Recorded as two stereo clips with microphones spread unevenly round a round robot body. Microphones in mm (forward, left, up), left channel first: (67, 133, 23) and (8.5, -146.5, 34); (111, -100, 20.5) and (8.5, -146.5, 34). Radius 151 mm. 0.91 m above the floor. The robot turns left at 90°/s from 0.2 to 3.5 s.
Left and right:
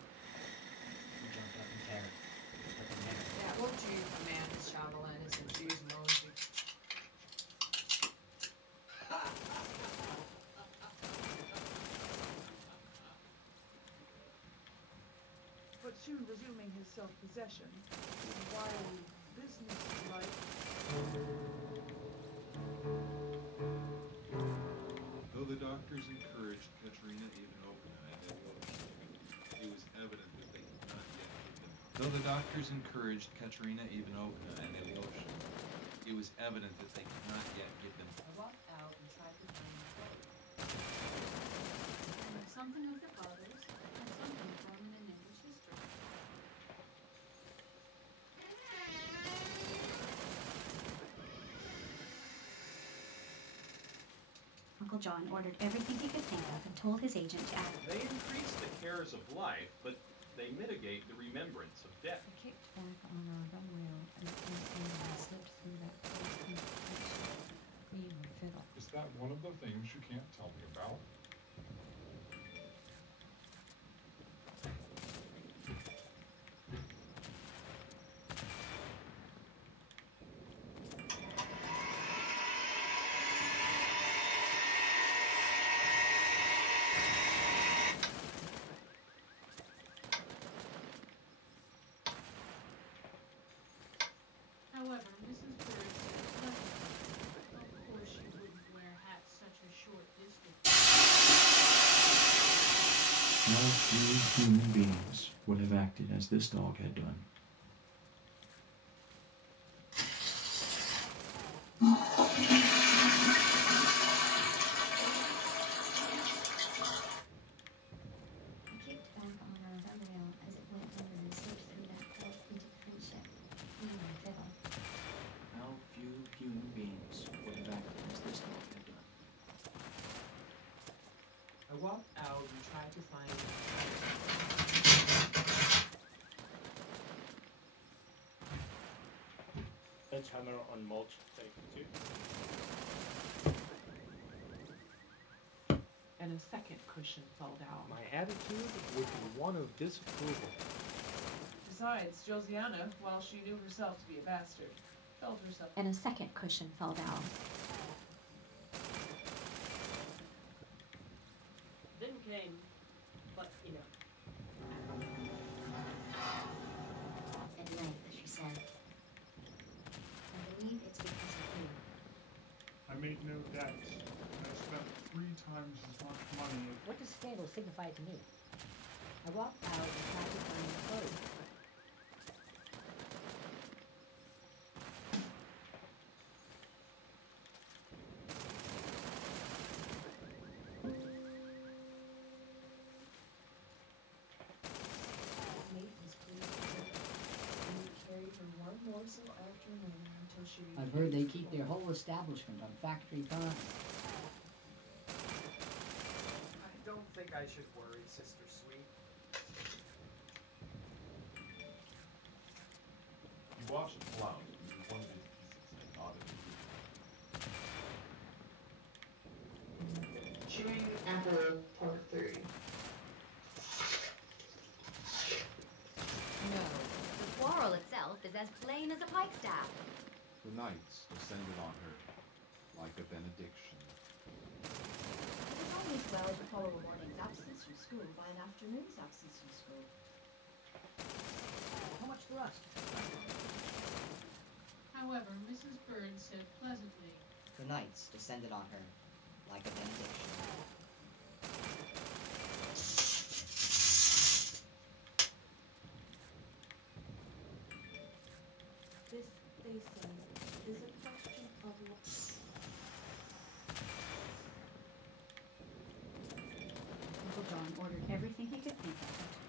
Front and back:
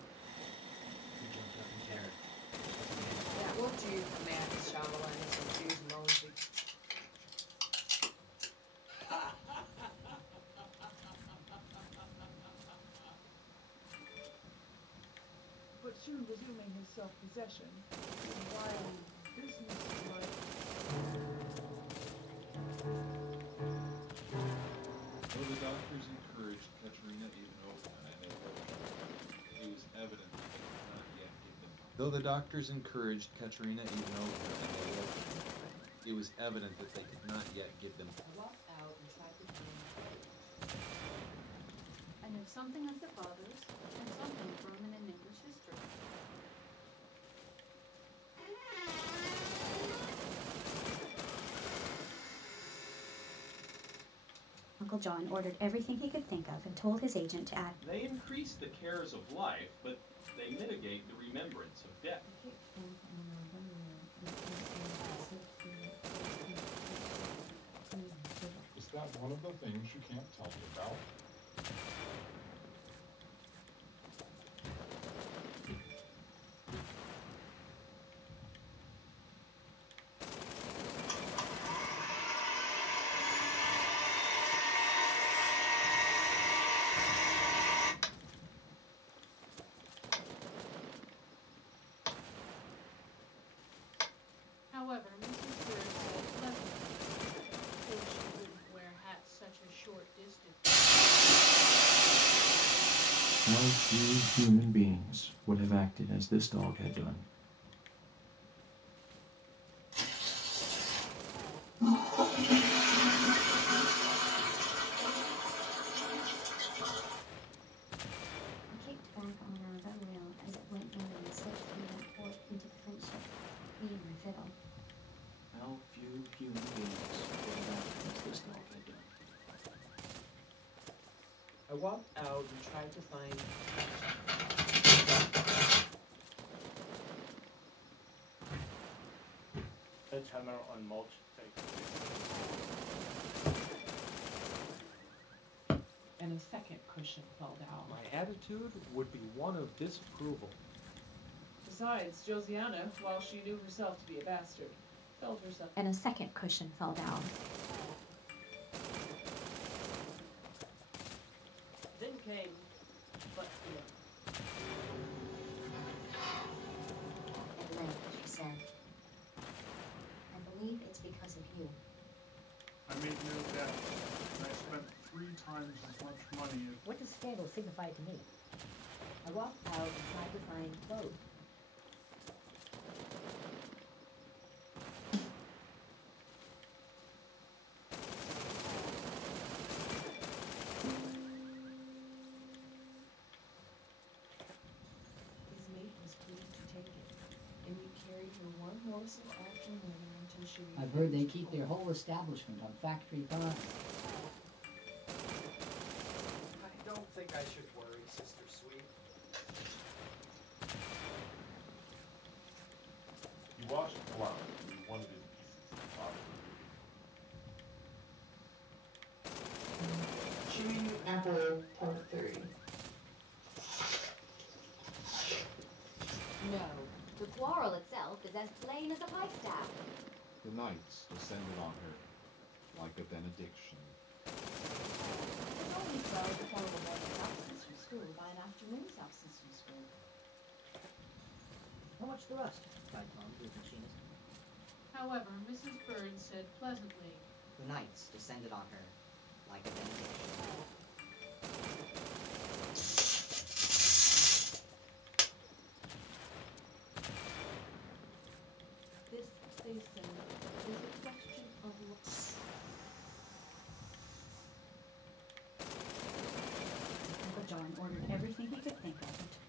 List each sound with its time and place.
1.2 s a man speaking: 150° right, 1.9 m; by 3.3 s 20° left, 1.9 m
3.4 s a woman speaking: 30° right, 1.9 m; by 6.3 s 40° right, 1.9 m
5.3 s a crack: 30° right, 2.5 m
8.9 s laughter: 20° left, 1.7 m
15.8 s a woman speaking: 10° right, 0.9 m
20.9 s a piano: 15° left, 1.6 m
25.3 s a man speaking: 110° right, 1.0 m
32.0 s a man speaking: 95° right, 0.7 m
38.2 s a woman speaking: 130° right, 1.2 m
42.2 s a woman speaking: 70° right, 1.4 m
48.4 s a squeak: 45° right, 1.7 m
54.8 s a woman speaking: 90° right, 0.7 m
57.8 s a man speaking: 20° right, 1.5 m
62.3 s a woman speaking: 90° left, 0.6 m
68.7 s a man speaking: 10° right, 1.7 m
74.6 s a thud: 10° right, 1.0 m
81.1 s a blender: 40° right, 2.5 m
88.0 s tapping: 45° right, 0.9 m
94.7 s a woman speaking: 60° right, 1.6 m
100.6 s a hiss: 170° right, 0.8 m
103.5 s a man speaking: 105° right, 0.6 m
109.9 s tearing paper: 145° right, 1.5 m
111.8 s a toilet flushing: 130° left, 0.6 m
118.7 s a woman speaking: 35° right, 2.5 m
125.5 s a man speaking: 10° right, 1.5 m
131.7 s a woman speaking: 55° right, 1.6 m
133.7 s tearing paper: 45° right, 2 m
138.5 s a thud: 85° right, 0.8 m
140.1 s hammering: 60° left, 0.5 m
146.2 s a woman speaking: 175° left, 0.9 m
147.9 s a man speaking: 20° left, 0.6 m
151.7 s a woman speaking: 130° right, 1.5 m
155.8 s a woman speaking: 25° right, 0.7 m
161.9 s a man speaking: 25° right, 1.7 m
164.6 s a sliding door: 5° right, 1.6 m
167.6 s a woman speaking: 35° right, 2.0 m
172.9 s a man speaking: 35° right, 2.5 m
176.8 s a man speaking: 15° right, 0.6 m
179.2 s a woman speaking: 35° left, 0.6 m
185.1 s a snare drum: 15° right, 1.3 m
190.8 s a guitar: 20° right, 1.6 m
195.5 s a woman speaking: 10° left, 2 m
200.8 s a man speaking: 170° right, 0.8 m
206.6 s a man speaking: straight ahead, 1.5 m
209.3 s chewing: 150° left, 0.7 m
213.6 s a man speaking: 35° right, 2.5 m
219.8 s chewing: 160° right, 0.9 m
226.4 s a woman speaking: 55° left, 0.7 m
230.4 s a man speaking: 20° right, 0.7 m
235.5 s a woman speaking: 10° left, 1.5 m
242.0 s a man speaking: 125° right, 0.6 m
244.9 s a woman speaking: 40° right, 2.5 m
247.6 s a man speaking: 100° left, 0.7 m
252.8 s tape being pulled: 70° right, 1.2 m
259.1 s a woman speaking: 20° right, 1.6 m
262.0 s breathing: 160° right, 0.8 m
267.2 s a woman speaking: straight ahead, 0.8 m